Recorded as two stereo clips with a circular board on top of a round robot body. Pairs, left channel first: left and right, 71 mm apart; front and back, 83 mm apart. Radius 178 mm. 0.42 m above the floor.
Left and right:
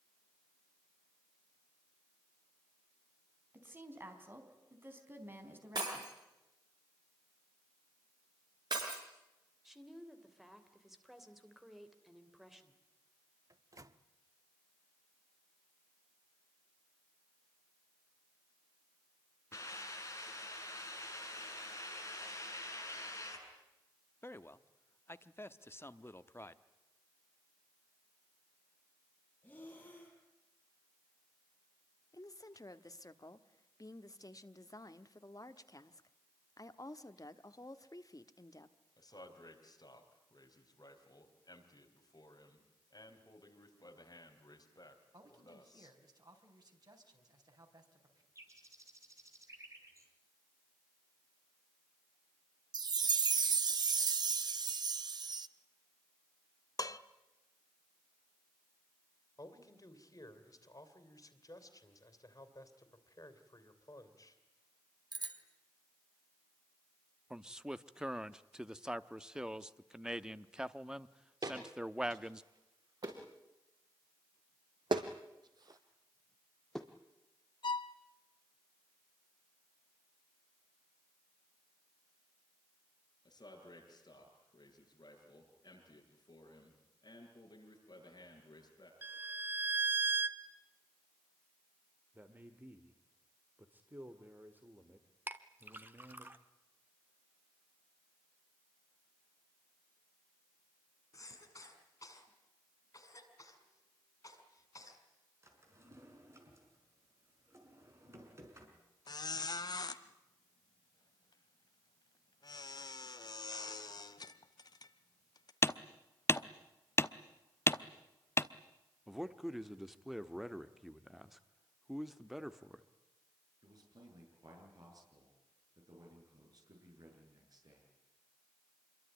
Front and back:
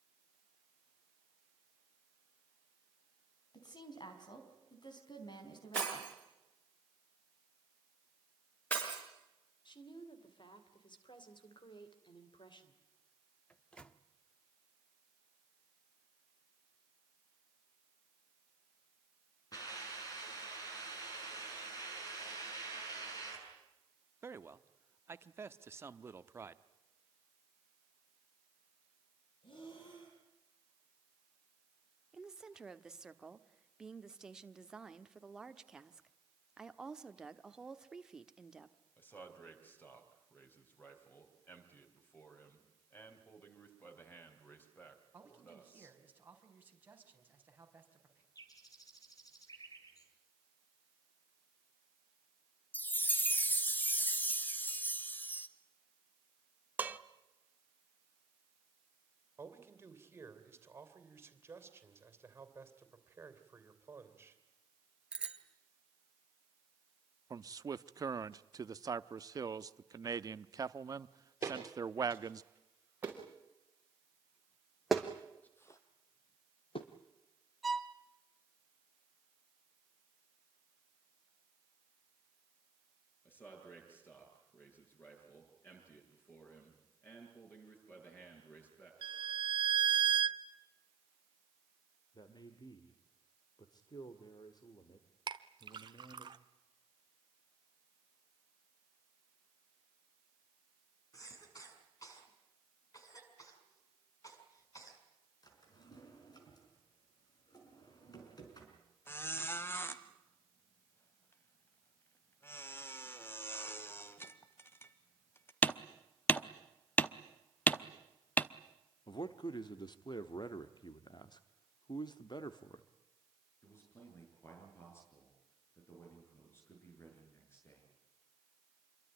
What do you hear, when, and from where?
3.5 s a woman speaking: 30° right, 4.5 m
5.8 s breaking glass: 70° right, 6.5 m
9.7 s a woman speaking: 5° right, 3 m
13.5 s a microwave: 75° right, 1.2 m
19.5 s a hiss: 40° left, 7.5 m
24.2 s a man speaking: 130° left, 1.2 m
29.4 s breathing: 25° left, 7 m
32.1 s a woman speaking: 100° left, 1.5 m
39.0 s a man speaking: 65° left, 4.5 m
45.1 s a man speaking: 110° right, 4.5 m
48.4 s a bird: 45° right, 5 m
52.7 s a chime: 70° right, 0.8 m
56.8 s dishes clattering: 110° left, 1.2 m
59.4 s a man speaking: 120° left, 3 m
65.1 s a bicycle bell: 100° right, 2.5 m
67.3 s a man speaking: 165° right, 0.9 m
71.4 s footsteps: 120° right, 7 m; by 76.9 s 10° left, 1.9 m
77.6 s a violin: 90° left, 1.0 m
83.2 s a man speaking: 70° left, 8 m
89.0 s a violin: 150° right, 0.5 m
92.1 s a man speaking: 25° right, 2.0 m
95.3 s a clink: 150° right, 1.1 m
101.1 s a cough: 50° left, 6.5 m
105.4 s a drawer: 40° right, 5 m
109.1 s a squeak: 65° left, 1.1 m
115.6 s hammering: 60° left, 1.1 m
119.1 s a man speaking: 5° right, 1.3 m
123.6 s a man speaking: 60° right, 8 m